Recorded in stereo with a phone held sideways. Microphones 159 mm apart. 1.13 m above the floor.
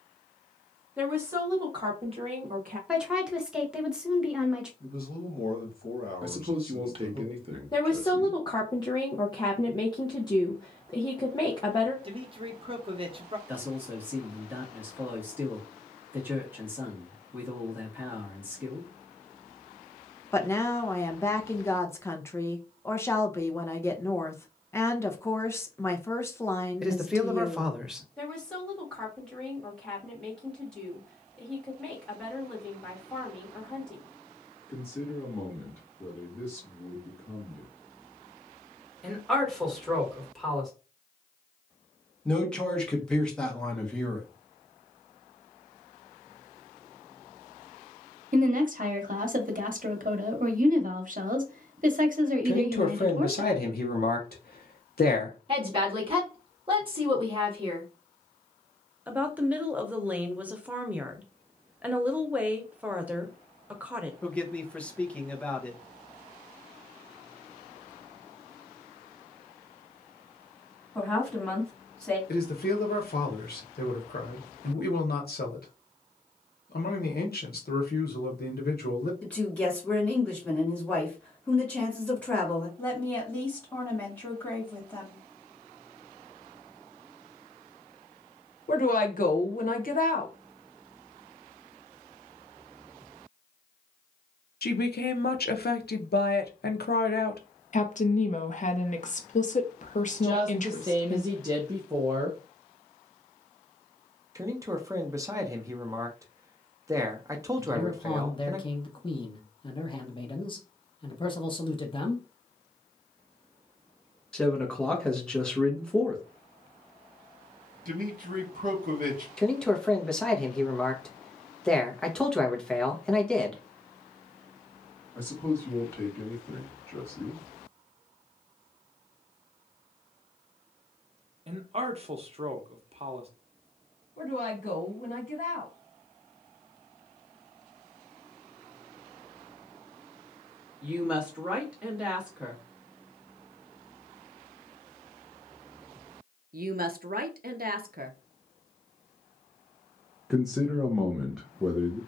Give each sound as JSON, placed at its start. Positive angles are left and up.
{"t": 1.0, "sound": "a woman speaking", "side_deg": -15, "distance_m": 1.7}
{"t": 2.9, "sound": "a woman speaking", "side_deg": -5, "distance_m": 0.9}
{"t": 4.8, "sound": "a man speaking", "side_deg": 70, "distance_m": 1.3}
{"t": 6.2, "sound": "a man speaking", "side_deg": -35, "distance_m": 0.9}
{"t": 7.7, "sound": "a woman speaking", "side_deg": 25, "distance_m": 0.6}
{"t": 12.0, "sound": "a man speaking", "side_deg": -35, "distance_m": 0.7}
{"t": 13.5, "sound": "a man speaking", "side_deg": -10, "distance_m": 1.5}
{"t": 20.3, "sound": "a woman speaking", "side_deg": 15, "distance_m": 0.6}
{"t": 26.8, "sound": "a man speaking", "side_deg": -5, "distance_m": 0.6}
{"t": 28.2, "sound": "a woman speaking", "side_deg": 5, "distance_m": 1.7}
{"t": 34.7, "sound": "a man speaking", "side_deg": 15, "distance_m": 1.9}
{"t": 39.0, "sound": "a man speaking", "side_deg": 0, "distance_m": 1.8}
{"t": 42.2, "sound": "a man speaking", "side_deg": 5, "distance_m": 1.1}
{"t": 48.3, "sound": "a woman speaking", "side_deg": -55, "distance_m": 0.8}
{"t": 52.5, "sound": "a man speaking", "side_deg": 70, "distance_m": 0.7}
{"t": 55.5, "sound": "a woman speaking", "side_deg": -35, "distance_m": 1.5}
{"t": 59.1, "sound": "a woman speaking", "side_deg": -10, "distance_m": 0.7}
{"t": 64.2, "sound": "a man speaking", "side_deg": 5, "distance_m": 0.7}
{"t": 71.0, "sound": "a woman speaking", "side_deg": 5, "distance_m": 2.0}
{"t": 72.3, "sound": "a man speaking", "side_deg": 75, "distance_m": 0.9}
{"t": 79.2, "sound": "a woman speaking", "side_deg": 5, "distance_m": 2.0}
{"t": 82.8, "sound": "a woman speaking", "side_deg": 10, "distance_m": 1.8}
{"t": 88.7, "sound": "a woman speaking", "side_deg": 60, "distance_m": 0.7}
{"t": 94.6, "sound": "a woman speaking", "side_deg": 80, "distance_m": 0.5}
{"t": 97.7, "sound": "a woman speaking", "side_deg": 50, "distance_m": 0.6}
{"t": 100.2, "sound": "a woman speaking", "side_deg": -25, "distance_m": 0.6}
{"t": 104.3, "sound": "a man speaking", "side_deg": -20, "distance_m": 0.5}
{"t": 107.6, "sound": "a man speaking", "side_deg": 30, "distance_m": 0.7}
{"t": 114.3, "sound": "a man speaking", "side_deg": 5, "distance_m": 1.0}
{"t": 117.8, "sound": "a man speaking", "side_deg": -60, "distance_m": 1.3}
{"t": 119.4, "sound": "a man speaking", "side_deg": 5, "distance_m": 0.9}
{"t": 125.2, "sound": "a man speaking", "side_deg": 10, "distance_m": 1.8}
{"t": 131.5, "sound": "a man speaking", "side_deg": -40, "distance_m": 0.6}
{"t": 134.2, "sound": "a woman speaking", "side_deg": 60, "distance_m": 1.0}
{"t": 140.8, "sound": "a woman speaking", "side_deg": -5, "distance_m": 1.6}
{"t": 146.5, "sound": "a woman speaking", "side_deg": -65, "distance_m": 0.6}
{"t": 150.3, "sound": "a man speaking", "side_deg": -5, "distance_m": 0.6}